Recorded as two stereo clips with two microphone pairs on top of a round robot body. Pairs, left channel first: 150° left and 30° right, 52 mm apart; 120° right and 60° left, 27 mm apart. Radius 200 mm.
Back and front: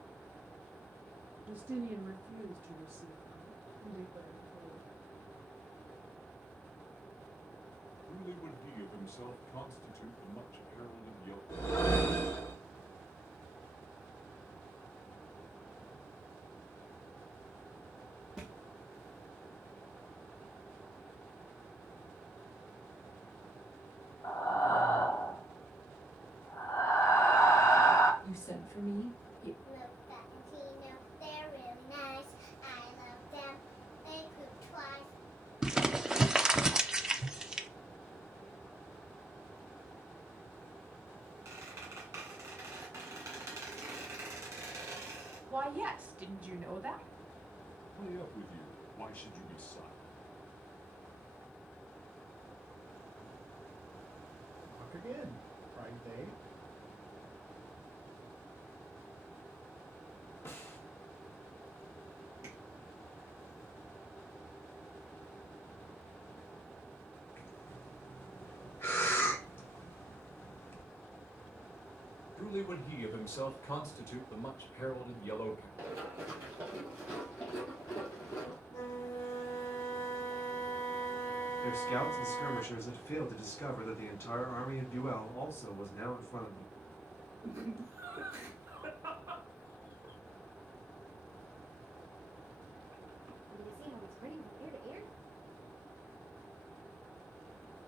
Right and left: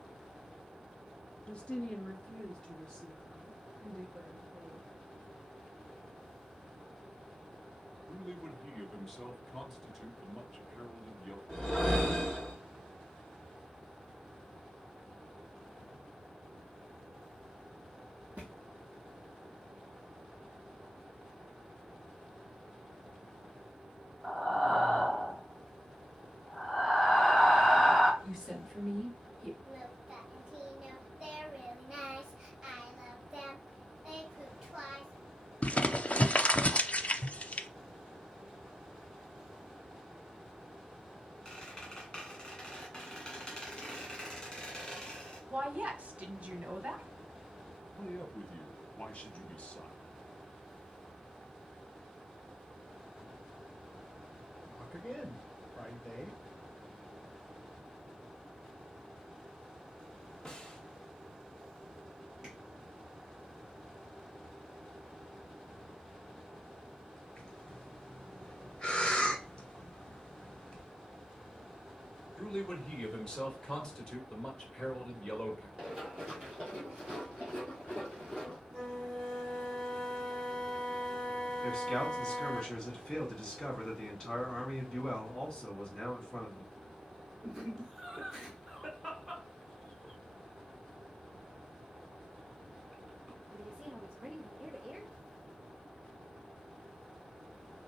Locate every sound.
1.5 s a woman speaking: 85° right, 0.6 m; by 4.8 s 25° right, 2 m
8.1 s a man speaking: 160° left, 1.8 m
11.5 s a whoosh: 170° left, 2 m
18.4 s a thud: 40° left, 0.6 m
24.2 s breathing: 150° left, 1.4 m
28.2 s a woman speaking: 165° left, 1.4 m
29.6 s singing: 125° left, 1.3 m
35.6 s crumpling: 110° right, 0.6 m
41.5 s a squeak: 55° right, 1.3 m
45.5 s a woman speaking: 30° left, 1.3 m
48.0 s a man speaking: 160° right, 1.3 m
54.7 s a man speaking: 55° right, 1.0 m
60.5 s a snare drum: straight behind, 1.1 m
62.4 s tapping: 5° right, 1.4 m
67.4 s breathing: 175° right, 1.5 m
72.4 s a man speaking: 170° left, 2.5 m
75.8 s running footsteps: 5° right, 2.0 m; by 78.6 s 155° left, 1.7 m
78.7 s a flute: 160° left, 2 m
81.6 s a man speaking: straight behind, 2.5 m
87.4 s laughter: 20° right, 2 m
93.5 s a woman speaking: 10° right, 0.8 m